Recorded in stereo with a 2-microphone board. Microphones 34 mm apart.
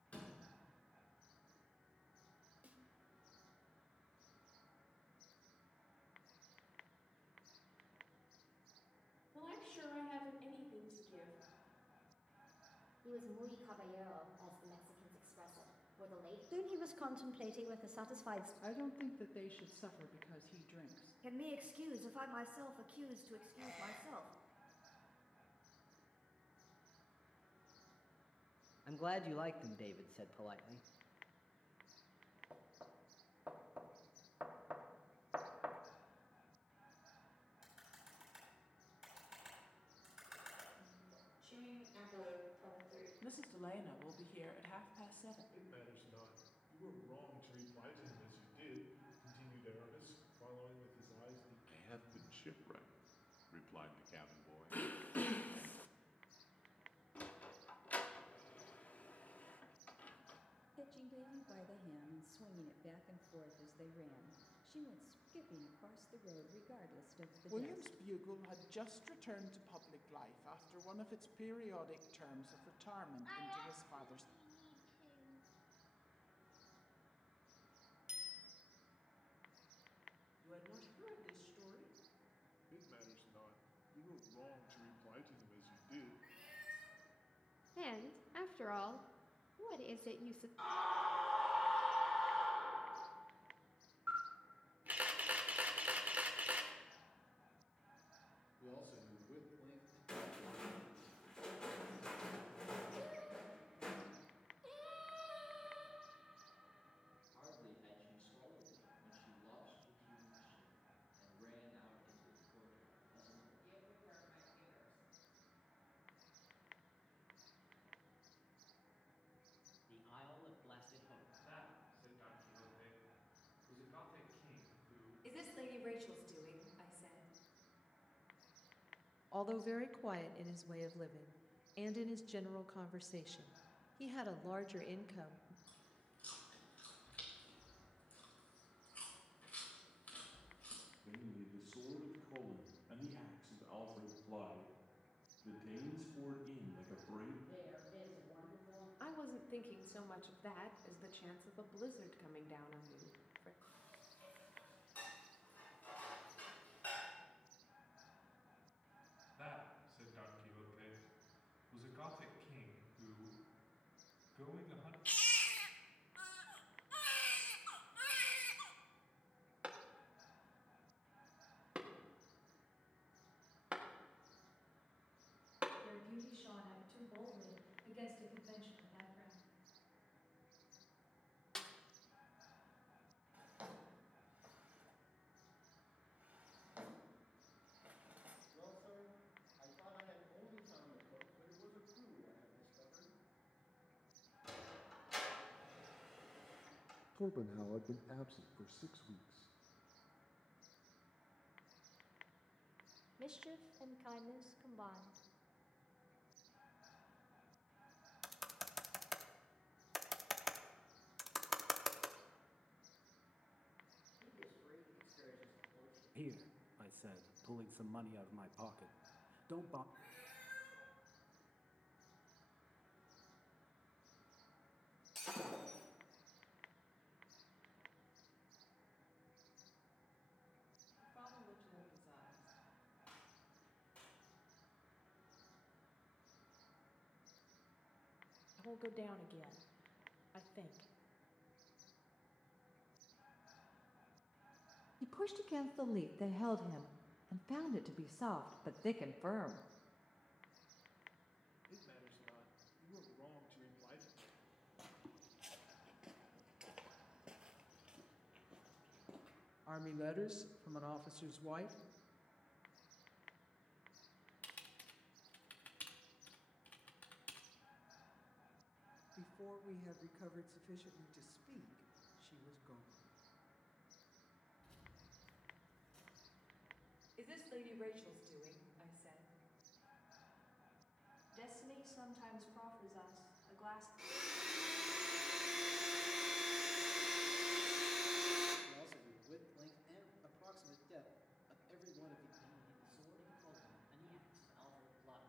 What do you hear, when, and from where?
0.1 s a door slam: 55° left (ahead or behind), 8.5 m
2.6 s a snare drum: 65° right (ahead or behind), 1.3 m
9.3 s a woman speaking: 25° left (ahead or behind), 5.5 m
13.0 s a woman speaking: 50° right (ahead or behind), 3 m
16.5 s a woman speaking: 30° right (ahead or behind), 1.1 m
18.6 s a woman speaking: 55° left (ahead or behind), 0.9 m
21.2 s a woman speaking: 45° right (ahead or behind), 1.1 m
23.6 s a squeak: 15° right (ahead or behind), 1.8 m
28.9 s a man speaking: 40° left (ahead or behind), 0.6 m
32.5 s knocking: 50° right (ahead or behind), 1.1 m
37.6 s typing on a keyboard: 20° right (ahead or behind), 7 m
40.8 s chewing: 10° right (ahead or behind), 3.5 m
43.2 s a woman speaking: 60° left (ahead or behind), 1.5 m
45.5 s a man speaking: 80° left, 3.5 m
51.7 s a man speaking: 40° left (ahead or behind), 1.2 m
54.7 s throat clearing: 70° left (ahead or behind), 0.5 m
57.1 s a sliding door: 50° left (ahead or behind), 0.7 m
60.8 s a woman speaking: 10° left (ahead or behind), 0.8 m
67.5 s a woman speaking: 15° left (ahead or behind), 0.9 m
73.2 s a child speaking: 20° left (ahead or behind), 1.4 m
78.1 s a bicycle bell: 25° right (ahead or behind), 4 m
80.4 s a woman speaking: 20° left (ahead or behind), 3.5 m
82.7 s a man speaking: 60° left (ahead or behind), 1.3 m
86.2 s a cat meowing: 35° right (ahead or behind), 4.5 m
87.8 s a woman speaking: 40° left (ahead or behind), 0.7 m
90.6 s a scream: 10° left (ahead or behind), 6 m
94.1 s a camera shutter: 70° right (ahead or behind), 1.5 m
98.6 s a man speaking: 80° left, 3.5 m
100.1 s a rattle: 25° left (ahead or behind), 3 m
103.0 s singing: 10° right (ahead or behind), 0.9 m
107.3 s a man speaking: 45° left (ahead or behind), 7.5 m
113.6 s a woman speaking: 60° left (ahead or behind), 6.5 m
119.9 s a man speaking: 50° left (ahead or behind), 3 m
121.5 s a man speaking: 45° left (ahead or behind), 8.5 m
125.2 s a woman speaking: 5° left (ahead or behind), 4 m
129.3 s a woman speaking: 5° left (ahead or behind), 0.8 m
135.7 s chewing: 55° left (ahead or behind), 4 m
141.0 s a man speaking: 5° left (ahead or behind), 1.9 m
147.4 s a woman speaking: 45° left (ahead or behind), 7 m
149.0 s a woman speaking: 70° left (ahead or behind), 1.3 m
153.6 s dishes clattering: 85° left, 7.5 m
159.4 s a man speaking: 5° right (ahead or behind), 6 m
165.1 s a baby crying: 60° left (ahead or behind), 0.9 m
169.6 s a clap: 40° right (ahead or behind), 1.8 m
175.8 s a woman speaking: 25° left (ahead or behind), 8.5 m
181.6 s a snare drum: 15° left (ahead or behind), 1.2 m
183.3 s a drawer: 65° right (ahead or behind), 1.4 m
188.5 s a man speaking: 55° left (ahead or behind), 5 m
194.4 s a sliding door: 5° left (ahead or behind), 4.5 m
197.2 s a man speaking: 50° left (ahead or behind), 0.5 m
203.2 s a woman speaking: 25° right (ahead or behind), 0.7 m
208.2 s typing on a keyboard: 5° right (ahead or behind), 0.7 m
214.2 s a man speaking: 85° left, 8.5 m
216.2 s a man speaking: 70° right (ahead or behind), 0.6 m
219.9 s a cat meowing: 60° left (ahead or behind), 7 m
225.2 s breaking glass: 15° left (ahead or behind), 5 m
231.0 s a woman speaking: 45° left (ahead or behind), 2.5 m
233.1 s a gunshot: 45° left (ahead or behind), 6 m
238.6 s a woman speaking: 60° left (ahead or behind), 1.1 m
245.0 s a woman speaking: 5° left (ahead or behind), 0.5 m
251.7 s a man speaking: 70° left (ahead or behind), 1.8 m
254.2 s footsteps: 5° right (ahead or behind), 1.8 m; by 259.4 s 30° right (ahead or behind), 1.9 m
259.7 s a woman speaking: 25° right (ahead or behind), 0.9 m
264.4 s typing on a keyboard: 60° left (ahead or behind), 1.1 m
269.2 s a woman speaking: 5° left (ahead or behind), 1.0 m
274.6 s keys jangling: 30° left (ahead or behind), 6 m
277.2 s a woman speaking: 45° right (ahead or behind), 3 m
281.3 s a woman speaking: 10° left (ahead or behind), 3.5 m
284.0 s a blender: 15° right (ahead or behind), 2.5 m
288.7 s a man speaking: 5° left (ahead or behind), 1.8 m
292.4 s a man speaking: 25° right (ahead or behind), 5.5 m